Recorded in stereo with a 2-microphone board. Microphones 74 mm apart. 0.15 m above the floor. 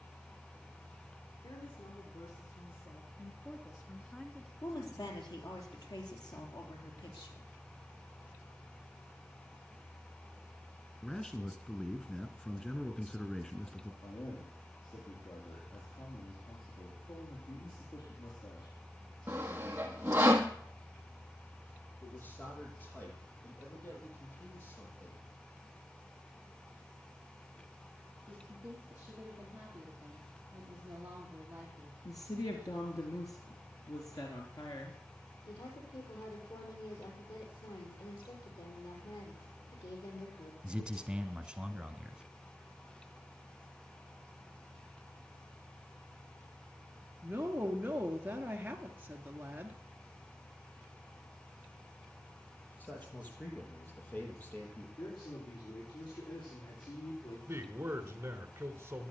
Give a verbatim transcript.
Woman's vanity always betrays itself over her picture. Rationalists believe that, from general considerations of the Aone, said your brother, as calmly as possible, pulling a deeply sufficient mustache. It was soldered tight and evidently contained something. He's convinced that she would have been happy with him when it was no longer likely. The city of Dom de Mousse was set on fire. Detective people had informed me of apathetic signs and instructed them in that manner. It gave them their freedom. Is it to stand much longer on the earth? No, no, that I haven't, said the lad. Such most frequently is the fate of stampede. The excellent things related to Mister Edison had seemingly killed. Big words in there, killed so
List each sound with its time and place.
1.4 s a woman speaking: 65° left (ahead or behind), 3.5 m; by 4.5 s centre (ahead or behind), 2.0 m
4.6 s a woman speaking: 70° left (ahead or behind), 3.5 m
11.0 s a man speaking: 10° left (ahead or behind), 1.7 m
14.0 s a man speaking: 65° left (ahead or behind), 5.5 m
19.3 s sawing: 25° right (ahead or behind), 1.5 m
22.0 s a man speaking: 30° left (ahead or behind), 5.5 m
28.3 s a woman speaking: 25° right (ahead or behind), 5.5 m
32.0 s a woman speaking: 55° left (ahead or behind), 2 m
35.5 s a woman speaking: 75° left (ahead or behind), 5.5 m
40.6 s a man speaking: 10° right (ahead or behind), 1.2 m
47.2 s a woman speaking: 25° right (ahead or behind), 1.9 m
52.8 s a man speaking: 25° left (ahead or behind), 4 m
55.0 s a man speaking: 70° left (ahead or behind), 9.5 m
57.5 s a man speaking: 30° right (ahead or behind), 1.8 m